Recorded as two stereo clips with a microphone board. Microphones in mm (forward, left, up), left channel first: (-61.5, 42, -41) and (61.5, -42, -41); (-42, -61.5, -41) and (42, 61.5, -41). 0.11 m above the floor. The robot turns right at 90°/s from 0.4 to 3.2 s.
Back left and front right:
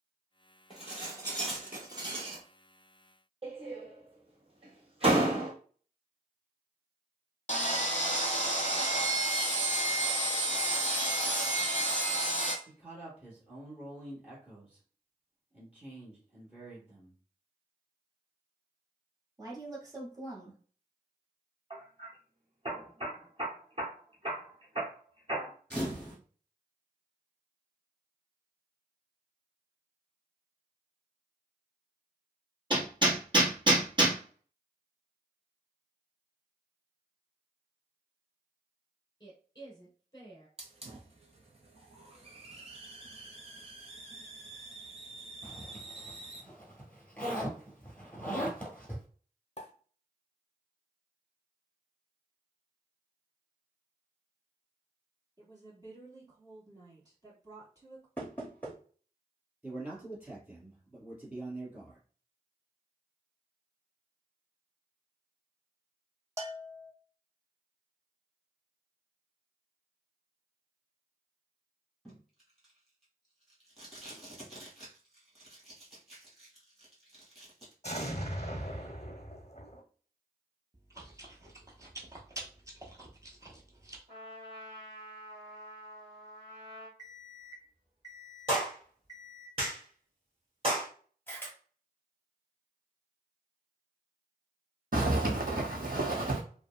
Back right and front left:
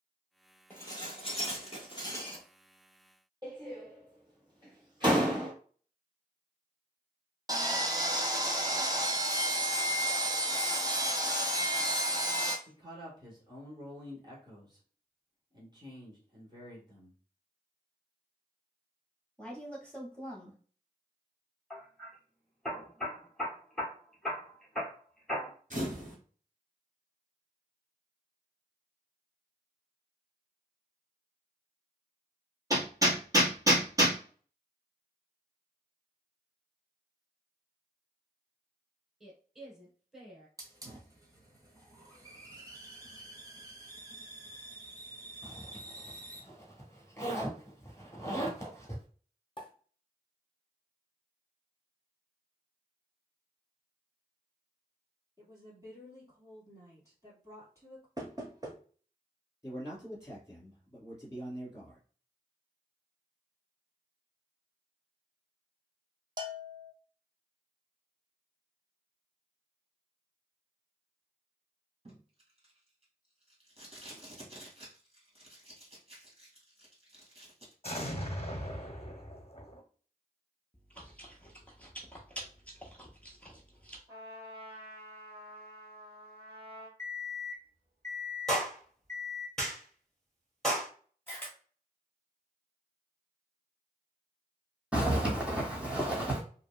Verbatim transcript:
He caught up his own rolling echoes and changed and varied them. Why do you look so glum? It isn't fair. It was a bitterly cold night that brought to a... They were not to attack them, but were to be on their guard.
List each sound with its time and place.
0.7 s dishes clattering: 165° left, 1.3 m; by 2.4 s 40° right, 1.3 m
3.4 s a door slam: 5° left, 1.6 m
7.5 s sawing: 115° left, 0.7 m
12.7 s a man speaking: 40° left, 1.3 m
19.4 s a woman speaking: 50° right, 1.3 m
21.7 s hammering: 40° right, 1.4 m
25.7 s a camera shutter: 65° left, 1.8 m
32.7 s hammering: straight ahead, 1.4 m
39.2 s a woman speaking: 140° left, 1.5 m
40.6 s a hiss: 5° right, 0.8 m
45.4 s a zipper: 150° right, 1.1 m
49.6 s a pop: 175° right, 0.6 m
55.4 s a woman speaking: 10° left, 1.8 m
58.2 s knocking: 80° left, 1.2 m
59.6 s a man speaking: 100° right, 1.8 m
66.4 s a bell: 35° left, 0.5 m
72.0 s tape being pulled: 60° left, 1.8 m
77.8 s an explosion: 170° right, 0.6 m
80.7 s chewing: 60° right, 0.7 m
84.1 s a trumpet: 5° left, 2.0 m
87.0 s an alarm clock: 25° left, 1.7 m
88.5 s a clap: 40° right, 1.7 m
91.3 s a camera shutter: 165° right, 1.3 m
94.9 s a zipper: 25° right, 1.1 m